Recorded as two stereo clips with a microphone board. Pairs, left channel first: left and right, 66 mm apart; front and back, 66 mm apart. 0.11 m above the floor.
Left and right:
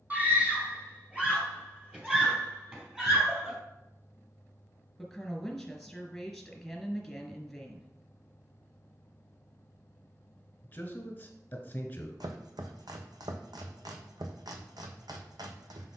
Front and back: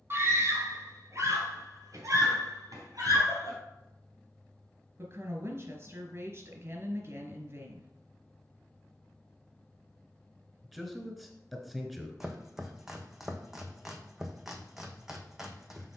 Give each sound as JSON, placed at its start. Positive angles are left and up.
{"t": 0.1, "sound": "a scream", "azimuth_deg": -145, "distance_m": 2.0}
{"t": 5.0, "sound": "a woman speaking", "azimuth_deg": 175, "distance_m": 1.6}
{"t": 10.6, "sound": "a man speaking", "azimuth_deg": 85, "distance_m": 1.2}
{"t": 12.2, "sound": "chopping", "azimuth_deg": -95, "distance_m": 1.0}